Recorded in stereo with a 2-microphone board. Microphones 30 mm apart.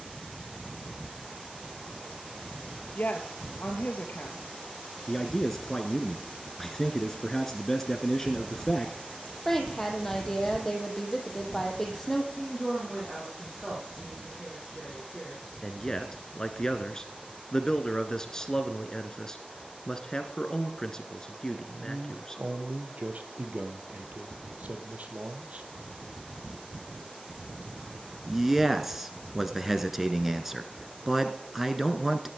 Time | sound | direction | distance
3.0 | a woman speaking | 55° left (ahead or behind) | 2.5 m
5.1 | a man speaking | 10° left (ahead or behind) | 1.3 m
9.4 | a woman speaking | 5° left (ahead or behind) | 3.5 m
12.4 | a woman speaking | 20° right (ahead or behind) | 6.5 m
15.6 | a man speaking | 20° left (ahead or behind) | 1.4 m
21.7 | a man speaking | 50° right (ahead or behind) | 2.5 m
28.3 | a man speaking | 5° right (ahead or behind) | 1.3 m